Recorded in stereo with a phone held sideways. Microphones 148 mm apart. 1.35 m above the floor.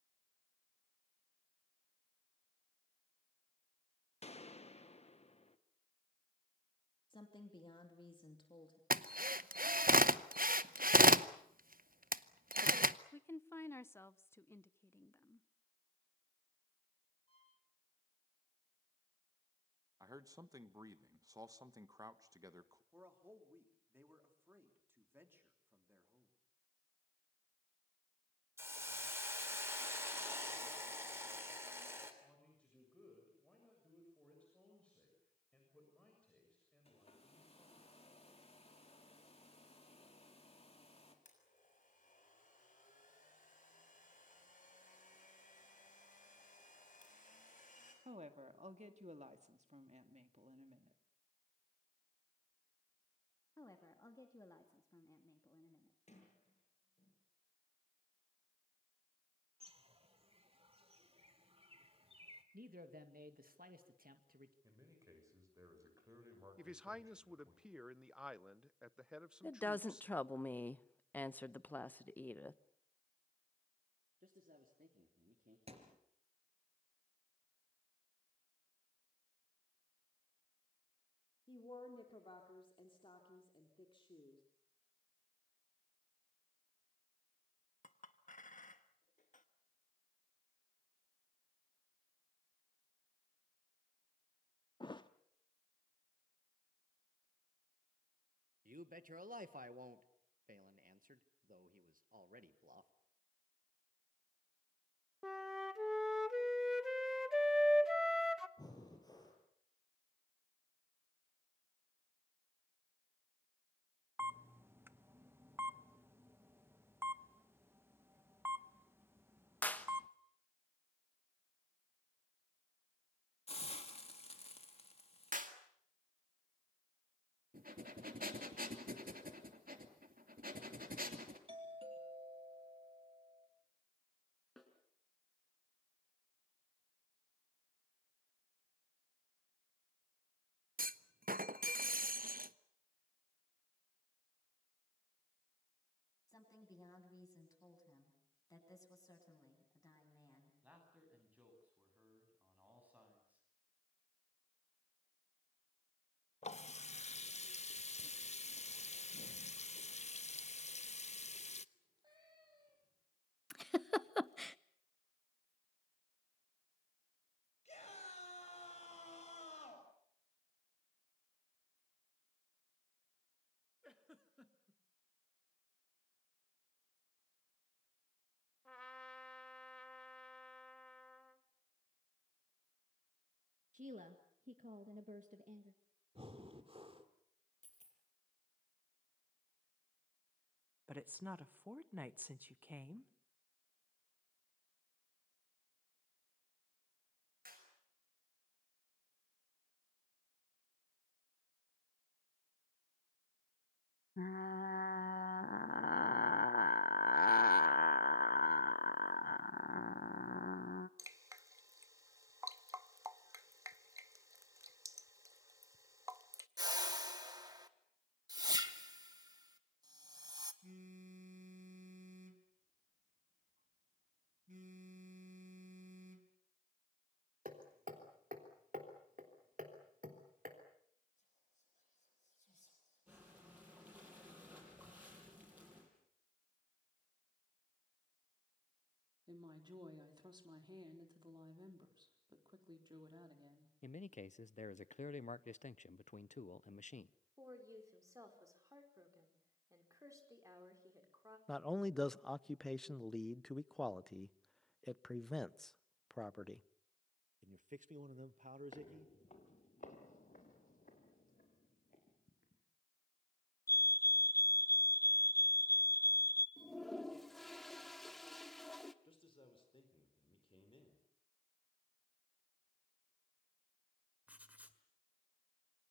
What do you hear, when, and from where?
4.2 s a gunshot: 45° left (ahead or behind), 1.1 m
7.1 s a woman speaking: 35° left (ahead or behind), 2.5 m
8.9 s a drill: 75° right (ahead or behind), 0.7 m
13.1 s a woman speaking: 15° left (ahead or behind), 0.8 m
17.3 s a violin: 40° left (ahead or behind), 9.5 m
20.0 s a man speaking: 25° right (ahead or behind), 1.2 m
22.9 s a man speaking: 15° right (ahead or behind), 3.5 m
28.6 s a hiss: 15° right (ahead or behind), 3.5 m
32.2 s a man speaking: 10° left (ahead or behind), 7 m
36.9 s a hair dryer: 45° left (ahead or behind), 3.5 m
41.2 s a blender: 65° left (ahead or behind), 7 m
48.0 s a woman speaking: 50° right (ahead or behind), 2 m
53.6 s a woman speaking: 25° left (ahead or behind), 2 m
56.1 s a sliding door: 50° left (ahead or behind), 8.5 m
59.6 s a bird: 40° right (ahead or behind), 1.7 m
62.5 s a man speaking: 80° right, 2.0 m
64.6 s a man speaking: 20° right (ahead or behind), 7 m
66.6 s a man speaking: 5° right (ahead or behind), 0.6 m
69.4 s a woman speaking: 10° left (ahead or behind), 0.7 m
74.2 s a man speaking: 80° right, 3 m
75.7 s a thud: 45° right (ahead or behind), 3 m
81.5 s a woman speaking: 35° left (ahead or behind), 3 m
87.8 s a clink: 60° left (ahead or behind), 1.3 m
94.8 s a thud: 30° left (ahead or behind), 0.9 m
98.7 s a man speaking: 70° right (ahead or behind), 1.5 m
105.2 s a flute: 5° right (ahead or behind), 1.1 m
108.6 s breathing: 25° left (ahead or behind), 4.5 m
114.2 s a camera shutter: 15° right (ahead or behind), 0.7 m
119.6 s a clap: 10° left (ahead or behind), 1.4 m
123.5 s a hiss: 45° left (ahead or behind), 2 m
125.3 s a clap: 65° right (ahead or behind), 2 m
127.5 s breathing: 75° right (ahead or behind), 3 m
131.5 s a doorbell: 40° right (ahead or behind), 4.5 m
134.6 s a snare drum: centre (ahead or behind), 4.5 m
140.8 s a clunk: 75° right (ahead or behind), 0.6 m
146.3 s a woman speaking: 25° left (ahead or behind), 9 m
150.6 s a man speaking: 10° right (ahead or behind), 9 m
156.4 s a running tap: 50° left (ahead or behind), 0.6 m
161.8 s a cat meowing: 30° right (ahead or behind), 6.5 m
163.5 s a giggle: centre (ahead or behind), 0.6 m
167.7 s a scream: 50° left (ahead or behind), 7.5 m
173.8 s a giggle: 5° right (ahead or behind), 1.6 m
178.7 s a trumpet: 5° left (ahead or behind), 1.6 m
183.7 s a woman speaking: 60° right (ahead or behind), 1.8 m
186.2 s breathing: 40° right (ahead or behind), 1.8 m
187.6 s a dropped coin: 55° left (ahead or behind), 4.5 m
190.9 s a woman speaking: 10° right (ahead or behind), 0.9 m
197.4 s a clap: 85° right, 6.5 m
204.2 s frying: 80° left, 0.6 m
211.0 s dripping: 20° right (ahead or behind), 0.7 m
216.6 s a whoosh: 25° right (ahead or behind), 1.3 m
220.6 s a phone buzzing: 60° right (ahead or behind), 2.5 m
227.4 s hammering: 65° right (ahead or behind), 3.5 m
231.2 s whispering: 65° left (ahead or behind), 6.5 m
233.1 s breathing: 10° right (ahead or behind), 6 m
239.3 s a woman speaking: 30° right (ahead or behind), 4 m
243.8 s a man speaking: 55° left (ahead or behind), 0.6 m
247.4 s a woman speaking: 20° right (ahead or behind), 5 m
251.5 s a man speaking: 5° left (ahead or behind), 0.5 m
257.4 s a man speaking: 60° right (ahead or behind), 0.7 m
258.7 s footsteps: 35° left (ahead or behind), 1.6 m; by 262.6 s 70° left (ahead or behind), 6 m
263.7 s a fire alarm: 20° left (ahead or behind), 0.8 m
266.6 s a toilet flushing: centre (ahead or behind), 1.3 m
269.0 s a man speaking: 35° left (ahead or behind), 4.5 m
274.3 s writing: 10° right (ahead or behind), 1.7 m